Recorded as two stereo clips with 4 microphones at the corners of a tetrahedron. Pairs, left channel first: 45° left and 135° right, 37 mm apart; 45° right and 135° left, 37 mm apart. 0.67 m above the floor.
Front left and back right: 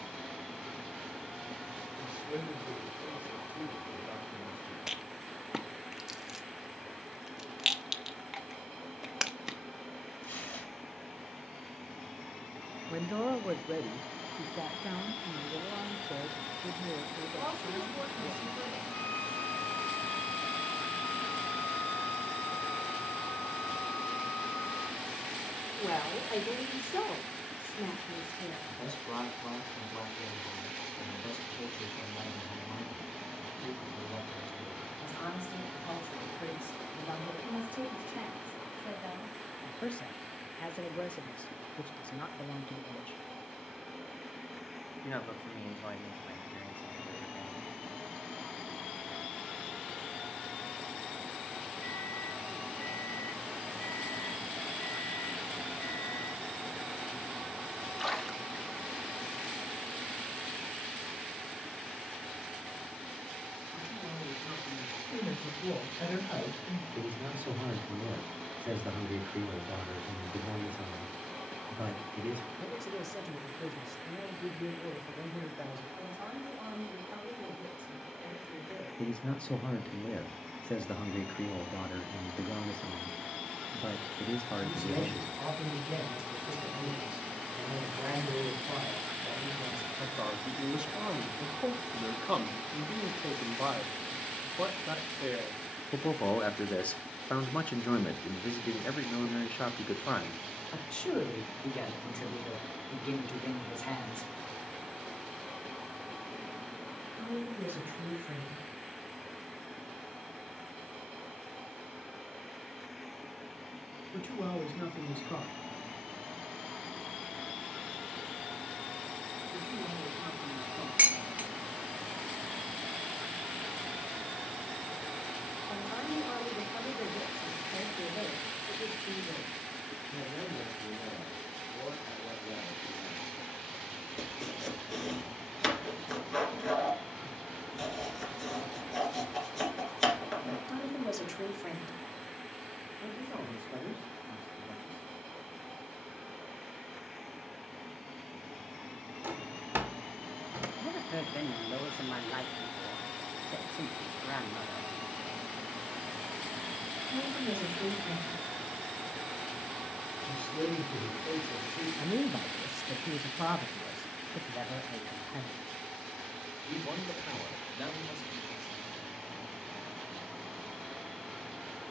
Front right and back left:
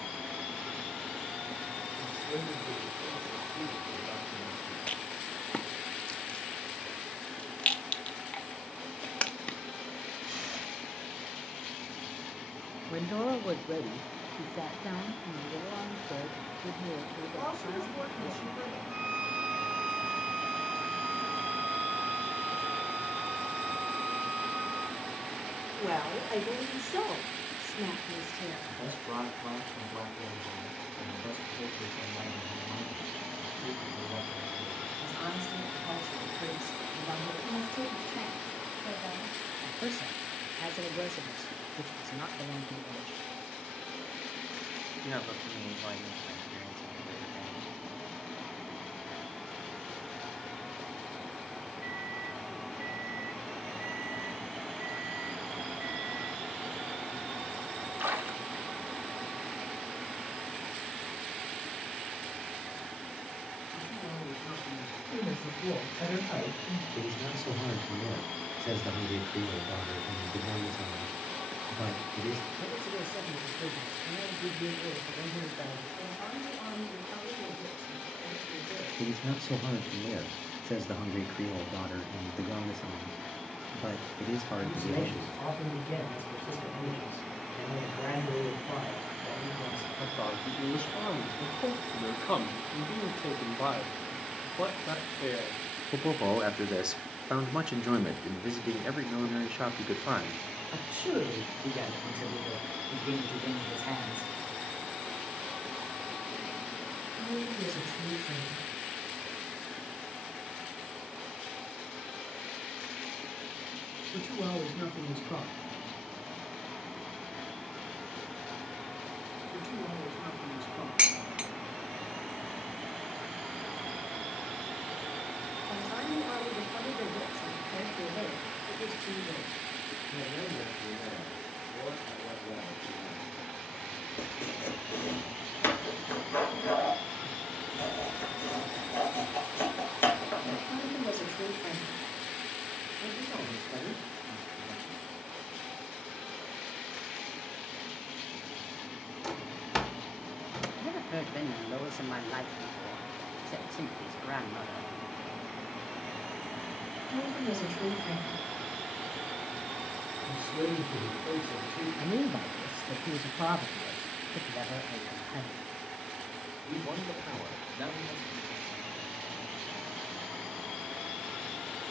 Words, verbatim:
When Dora was ready, she sat down in a little armchair to hear her While she was working, she heard it. Well, I believe so, snapped Miss Hare. Best broadcloth from Blackwater and the best poultry from Nottingham Market. Frequently referenced here. As honesty and culture were traits that I had imitated cat, said Bella. And Persa has an aggressiveness which does not belong to the village. Do not look for me until I make my appearance in the river bank. It is not so hard to live, says the hungry Creole daughter in Good Morning Song. But it is. Let us go settle this business, and I'll give you an order for one hundred thousand. As long as the army recovers their books and prepares their goods. It is not so hard to live, says the hungry Creole daughter in The Gronga Song. But it is hard to live. Hallucinations often begin as persistent images, and only gradually acquire the influence. I thought the English army had hoped for their coming and being taken by them, but that failed. Popoho, after this, found much enjoyment in visiting every millinery shop he could find. But surely, began the contributor, beginning to wring his hands. Oliver was a true friend. For two hours, nothing was caught. For two hours, nothing was caught. By the time the army recovered their books and prepared to obey, it was too late. Well, then we have to remember, what and what way we run. Donovan was a true friend. What is all this, Feathers? Asked the Duchess. I never heard of any Lois in my life before, said Timothy's grandmother. Donovan was a true friend. He slated for her place at tea. I mean by this that he was a father to us, if never a companion. We won the power. Now we must keep its.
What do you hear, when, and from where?
2.0 s a man speaking: 75° right, 3.5 m; by 4.8 s 130° right, 3.5 m
4.9 s a rattle: 65° right, 0.6 m
10.2 s tearing paper: 60° left, 3.5 m
12.9 s a man speaking: 90° right, 0.5 m
17.3 s a woman speaking: 115° right, 3.5 m
18.9 s a violin: 65° left, 2.5 m
25.8 s a woman speaking: 55° left, 1.5 m
28.7 s a man speaking: 100° left, 1.9 m
35.0 s a woman speaking: 60° left, 3.5 m
37.4 s a woman speaking: 95° right, 2.5 m
39.6 s a man speaking: 35° left, 0.6 m
45.0 s a man speaking: 25° left, 0.9 m
51.8 s a microwave: 85° left, 2.5 m
58.0 s a splash: 130° left, 0.8 m
63.7 s a man speaking: 70° right, 3.5 m
65.1 s a woman speaking: 10° left, 1.9 m
67.0 s a man speaking: 115° right, 1.9 m
72.6 s a man speaking: 40° right, 2 m
76.0 s a woman speaking: 85° right, 5 m
79.0 s a man speaking: 25° left, 0.8 m
84.6 s a man speaking: 75° right, 4 m
90.0 s a man speaking: 85° right, 1.1 m
95.9 s a man speaking: 80° left, 0.7 m
100.7 s a man speaking: 95° left, 1.7 m
107.2 s a woman speaking: 120° right, 4 m
114.1 s a man speaking: 10° left, 2 m
119.5 s a man speaking: 140° right, 1.5 m
121.0 s dishes clattering: 165° right, 0.7 m
125.7 s a woman speaking: 45° left, 2.5 m
130.1 s a man speaking: 20° right, 1.7 m
134.2 s chopping: 35° right, 2 m
140.7 s a woman speaking: 45° right, 1.7 m
143.0 s a man speaking: 125° right, 1.7 m
149.2 s a drawer: 125° right, 0.8 m
150.8 s a woman speaking: 30° left, 0.9 m
157.1 s a woman speaking: 110° right, 2 m
160.3 s a man speaking: 90° left, 2.5 m
162.0 s a man speaking: 145° left, 0.6 m
166.7 s a man speaking: 155° left, 1.1 m